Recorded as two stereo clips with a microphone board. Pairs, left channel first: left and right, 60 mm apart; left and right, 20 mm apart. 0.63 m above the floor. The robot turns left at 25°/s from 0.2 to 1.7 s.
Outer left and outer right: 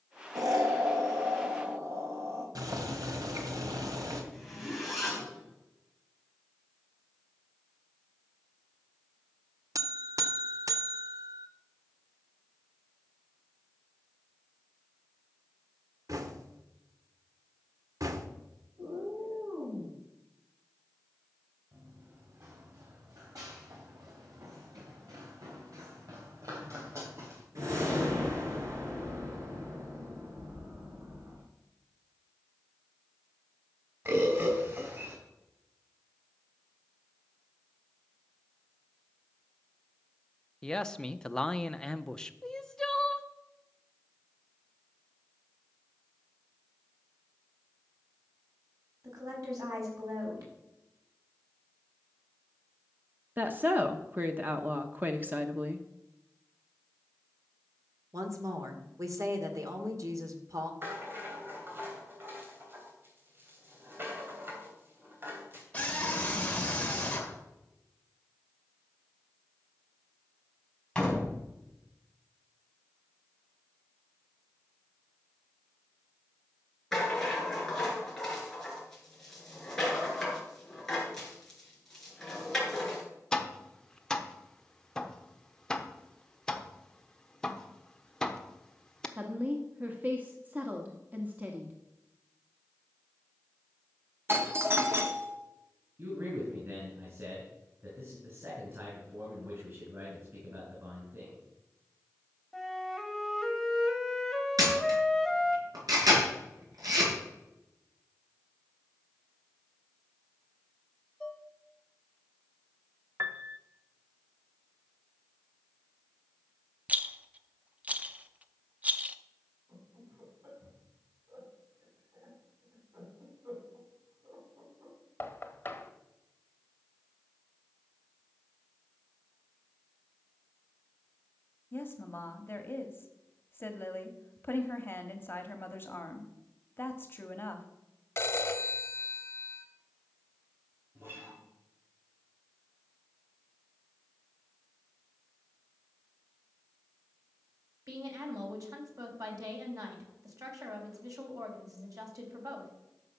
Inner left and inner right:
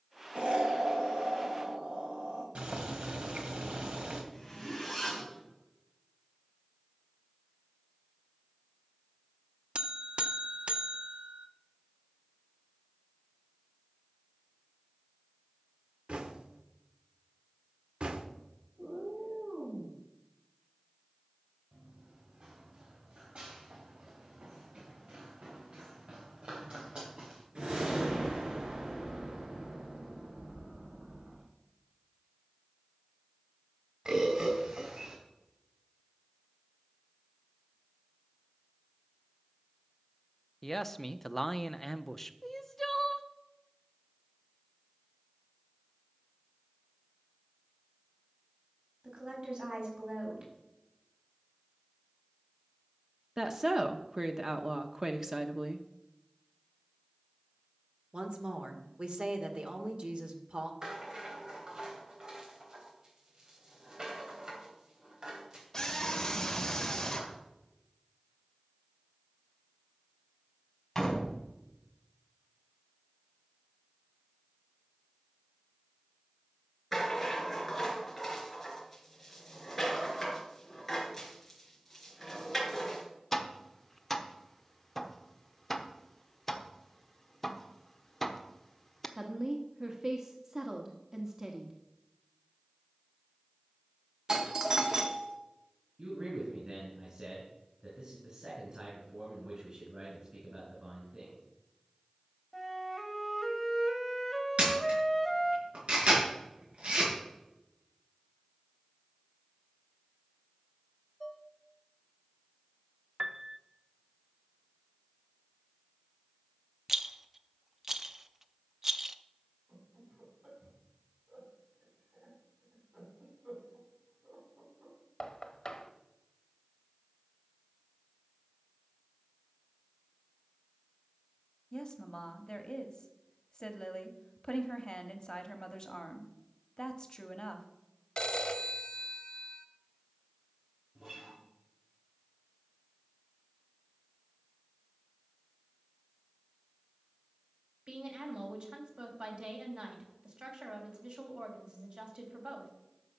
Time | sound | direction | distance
0.3 | an explosion | 90° right | 2.5 m
2.5 | boiling | 85° right | 2 m
4.3 | a zipper | centre (ahead or behind) | 6 m
9.8 | a buzzer | 60° right (ahead or behind) | 0.6 m
16.1 | knocking | 70° right (ahead or behind) | 1.2 m
18.8 | a cat meowing | 85° right | 7.5 m
21.7 | running footsteps | 55° right (ahead or behind) | 5.5 m
27.6 | a whoosh | 60° right (ahead or behind) | 3.5 m
34.0 | a bird | 45° right (ahead or behind) | 4 m
40.6 | a man speaking | 10° left (ahead or behind) | 0.6 m
42.4 | crying | 10° left (ahead or behind) | 0.8 m
49.0 | a woman speaking | 70° right (ahead or behind) | 5 m
53.4 | a woman speaking | 30° right (ahead or behind) | 0.8 m
58.1 | a woman speaking | 65° right (ahead or behind) | 1.9 m
60.8 | a rattle | 40° right (ahead or behind) | 3 m
65.7 | a scream | 20° left (ahead or behind) | 3 m
71.0 | a door slam | 15° left (ahead or behind) | 3.5 m
76.9 | a rattle | 5° left (ahead or behind) | 4 m
83.3 | tapping | 10° left (ahead or behind) | 1.0 m
89.2 | a woman speaking | 30° right (ahead or behind) | 1.3 m
94.3 | a doorbell | 40° right (ahead or behind) | 1.3 m
96.0 | a man speaking | 40° right (ahead or behind) | 4.5 m
102.5 | a flute | centre (ahead or behind) | 1.5 m
104.6 | a camera shutter | 85° right | 6 m
111.2 | dishes clattering | 10° left (ahead or behind) | 1.8 m
113.2 | a piano | 50° right (ahead or behind) | 0.9 m
116.9 | a rattle | 25° right (ahead or behind) | 0.6 m
119.7 | laughter | 60° right (ahead or behind) | 6.5 m
125.2 | knocking | 35° left (ahead or behind) | 1.2 m
131.7 | a woman speaking | 35° left (ahead or behind) | 1.4 m
138.2 | a phone ringing | 45° left (ahead or behind) | 1.1 m
140.9 | a guitar | 40° right (ahead or behind) | 5 m
147.9 | a woman speaking | 65° right (ahead or behind) | 3 m